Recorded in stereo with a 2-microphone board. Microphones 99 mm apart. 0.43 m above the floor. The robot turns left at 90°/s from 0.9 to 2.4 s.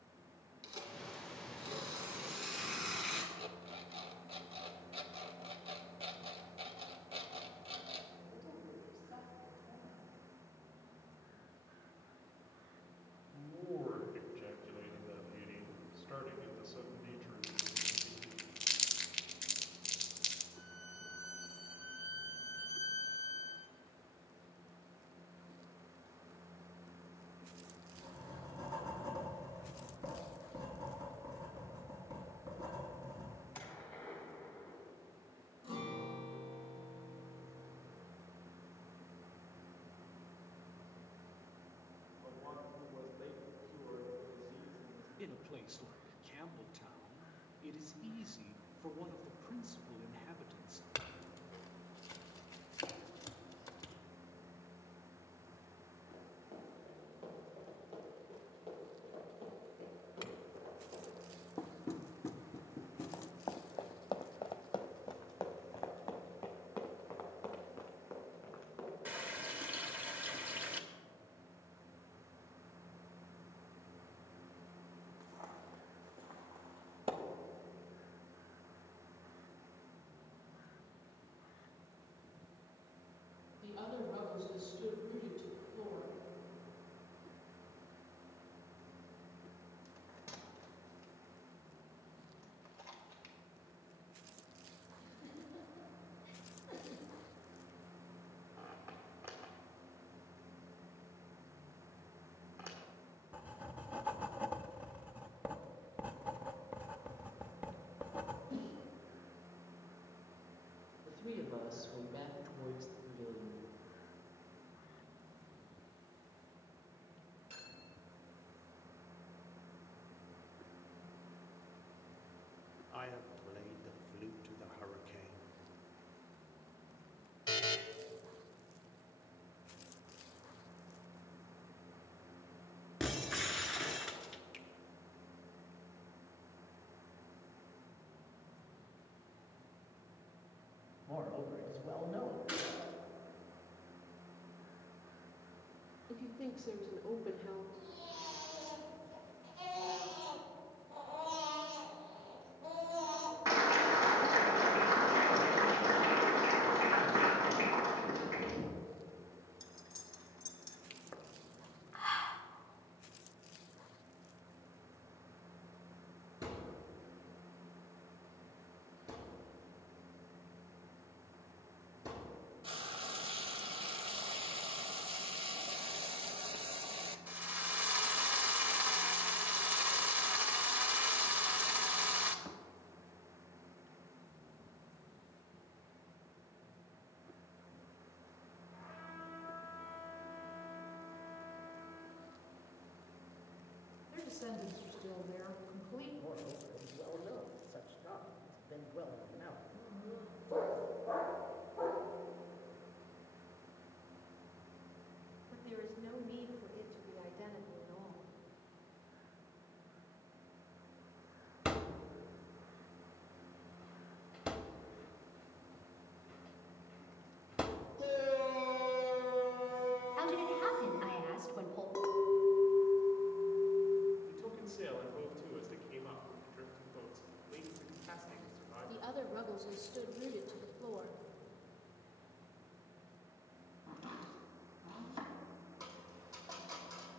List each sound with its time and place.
0.6 s tearing paper: 40° right, 3 m; by 3.2 s 175° right, 3 m
3.3 s an alarm clock: 70° right (ahead or behind), 0.9 m
8.2 s a woman speaking: 50° right (ahead or behind), 5 m
13.3 s a man speaking: 10° right (ahead or behind), 1.8 m
17.4 s crumpling: 10° left (ahead or behind), 0.9 m
20.5 s a violin: 65° right (ahead or behind), 3.5 m
27.2 s writing: 45° right (ahead or behind), 3.5 m
33.5 s a gunshot: 15° left (ahead or behind), 2.0 m
35.6 s a guitar: 75° right (ahead or behind), 5 m
42.2 s a man speaking: 40° right (ahead or behind), 3 m
45.2 s a man speaking: 5° right (ahead or behind), 0.7 m
51.0 s a clink: 35° left (ahead or behind), 0.7 m
56.1 s running footsteps: 75° right (ahead or behind), 5 m; by 61.1 s 85° right, 8 m
60.2 s a clink: 45° left (ahead or behind), 0.7 m
61.6 s knocking: 30° left (ahead or behind), 0.6 m
63.1 s running footsteps: 35° left (ahead or behind), 0.8 m; by 69.0 s 20° left (ahead or behind), 3 m
69.0 s a running tap: 15° right (ahead or behind), 0.9 m
75.2 s footsteps: 35° right (ahead or behind), 1.8 m; by 77.0 s 60° right (ahead or behind), 2 m
77.1 s a splash: 70° right (ahead or behind), 1.0 m
83.6 s a woman speaking: 55° right (ahead or behind), 4.5 m
89.8 s a bell: 30° right (ahead or behind), 1.4 m
95.0 s a giggle: 25° left (ahead or behind), 2.0 m
98.6 s a squeak: 25° right (ahead or behind), 1.9 m
103.3 s writing: 15° right (ahead or behind), 0.6 m
108.5 s a whoosh: 50° right (ahead or behind), 2.5 m
111.0 s a woman speaking: 45° right (ahead or behind), 1.5 m
117.5 s cutlery clinking: 80° right, 5 m
122.9 s a man speaking: 5° left (ahead or behind), 0.8 m
127.5 s a buzzer: 45° left (ahead or behind), 0.8 m
133.0 s breaking glass: centre (ahead or behind), 1.3 m
134.5 s a finger snap: 5° left (ahead or behind), 1.3 m
141.1 s a man speaking: 15° right (ahead or behind), 2.5 m
142.5 s a gunshot: 15° right (ahead or behind), 3 m
146.1 s a woman speaking: 5° left (ahead or behind), 0.9 m
147.7 s a baby crying: 75° right (ahead or behind), 3.5 m
153.4 s a clap: 35° right (ahead or behind), 3.5 m
159.6 s cutlery clinking: 40° left (ahead or behind), 1.0 m
160.9 s a pop: 20° left (ahead or behind), 1.1 m
166.4 s a thud: 40° right (ahead or behind), 3.5 m
172.6 s frying: 65° right (ahead or behind), 0.7 m
177.3 s a drill: 20° right (ahead or behind), 0.8 m
182.4 s a thud: 20° right (ahead or behind), 0.8 m
188.7 s a trumpet: centre (ahead or behind), 4.5 m
194.1 s a woman speaking: 25° left (ahead or behind), 1.8 m
196.2 s a man speaking: 25° left (ahead or behind), 0.9 m
199.7 s a dog barking: 20° left (ahead or behind), 5 m
205.5 s a woman speaking: 25° right (ahead or behind), 1.6 m
211.7 s a thud: 10° right (ahead or behind), 0.6 m
218.0 s a shout: 45° right (ahead or behind), 3.5 m
220.2 s a woman speaking: 5° right (ahead or behind), 2.5 m
221.9 s a clink: 30° left (ahead or behind), 0.5 m
224.3 s a man speaking: 5° left (ahead or behind), 1.5 m
228.9 s a woman speaking: 35° right (ahead or behind), 1.0 m
233.9 s chopping: 65° right (ahead or behind), 3 m
235.8 s a dropped coin: 40° right (ahead or behind), 3 m